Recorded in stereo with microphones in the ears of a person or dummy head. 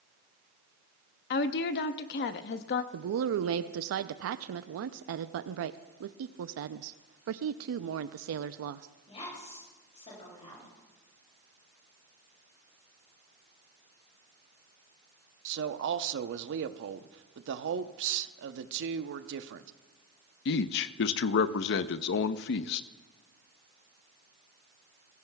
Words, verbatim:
Our dear Doctor Cabot has got the Boolooroo made to decide to patch him at once, added Button-Bright, with equal sadness, for he too mourned the sailor's loss. Yes, said Lord Howell. So also was Leopold, but the hopes of the two were different. Each is to represent its own feast.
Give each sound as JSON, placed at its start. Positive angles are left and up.
{"t": 1.3, "sound": "a woman speaking", "side_deg": 60, "distance_m": 0.9}
{"t": 2.9, "sound": "a woman speaking", "side_deg": -75, "distance_m": 0.5}
{"t": 9.1, "sound": "a woman speaking", "side_deg": 35, "distance_m": 8.5}
{"t": 15.4, "sound": "a man speaking", "side_deg": -65, "distance_m": 0.8}
{"t": 20.4, "sound": "a man speaking", "side_deg": 60, "distance_m": 0.7}